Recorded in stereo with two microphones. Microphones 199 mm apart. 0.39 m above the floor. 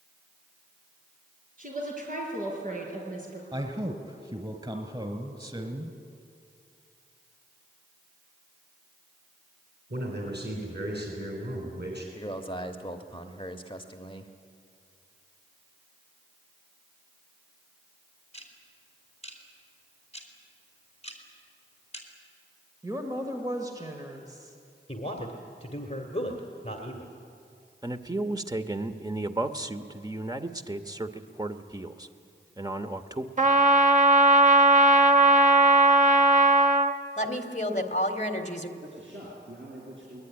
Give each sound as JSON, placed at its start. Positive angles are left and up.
{"t": 1.6, "sound": "a woman speaking", "side_deg": -45, "distance_m": 6.5}
{"t": 3.5, "sound": "a man speaking", "side_deg": -25, "distance_m": 2.0}
{"t": 9.9, "sound": "a man speaking", "side_deg": -60, "distance_m": 4.0}
{"t": 12.2, "sound": "a man speaking", "side_deg": 25, "distance_m": 1.2}
{"t": 18.3, "sound": "ticking", "side_deg": 35, "distance_m": 3.0}
{"t": 22.8, "sound": "a woman speaking", "side_deg": -20, "distance_m": 1.8}
{"t": 24.9, "sound": "a man speaking", "side_deg": 30, "distance_m": 1.7}
{"t": 27.8, "sound": "a man speaking", "side_deg": -20, "distance_m": 0.9}
{"t": 33.4, "sound": "a trumpet", "side_deg": -40, "distance_m": 0.9}
{"t": 37.2, "sound": "a woman speaking", "side_deg": 35, "distance_m": 1.8}
{"t": 38.8, "sound": "a man speaking", "side_deg": -75, "distance_m": 5.0}